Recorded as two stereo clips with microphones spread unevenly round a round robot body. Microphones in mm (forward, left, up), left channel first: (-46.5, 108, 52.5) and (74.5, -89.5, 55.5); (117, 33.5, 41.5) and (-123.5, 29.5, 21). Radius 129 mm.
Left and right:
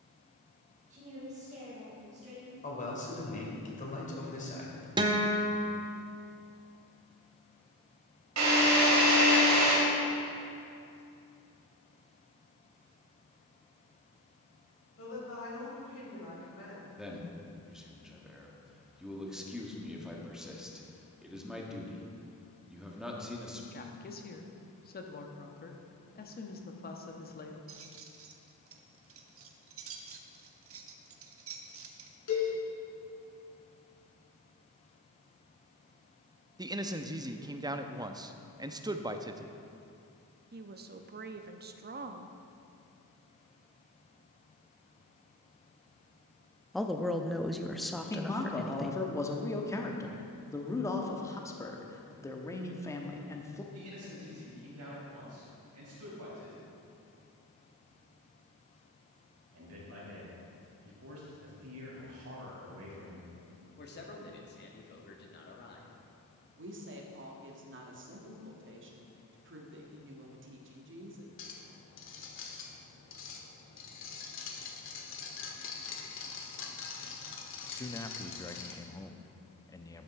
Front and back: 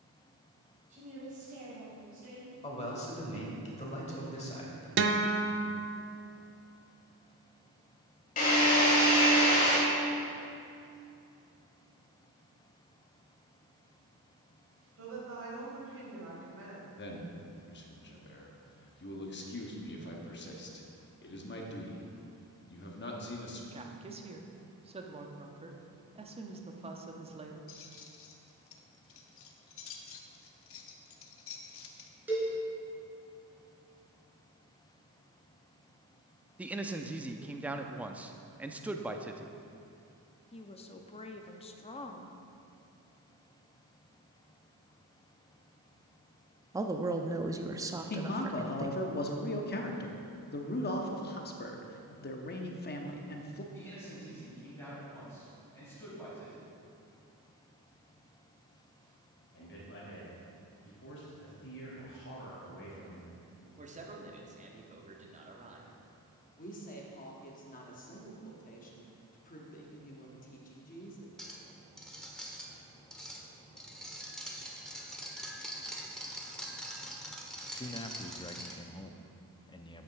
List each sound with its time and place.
0.9 s a woman speaking: 115° right, 3 m; by 2.5 s 120° right, 4.5 m
2.6 s a man speaking: 65° left, 2.5 m
5.0 s a guitar: 130° right, 0.6 m
8.4 s a drill: 60° right, 2.5 m
15.0 s a woman speaking: 150° left, 4 m
17.0 s a man speaking: 30° left, 1.5 m
23.7 s a woman speaking: 135° left, 1.1 m
27.7 s keys jangling: 35° right, 0.8 m
32.3 s a cowbell: 95° left, 3 m
36.6 s a man speaking: 115° right, 0.5 m
40.5 s a woman speaking: 60° right, 0.6 m
46.7 s a woman speaking: 150° right, 0.6 m
48.1 s a man speaking: 45° left, 0.9 m
53.7 s a man speaking: 80° right, 4 m
59.5 s a man speaking: 45° right, 3.5 m
63.8 s a man speaking: 140° left, 1.6 m
66.6 s a woman speaking: 55° right, 1.5 m
71.4 s a clink: 90° left, 1.3 m
77.7 s a man speaking: 65° left, 0.6 m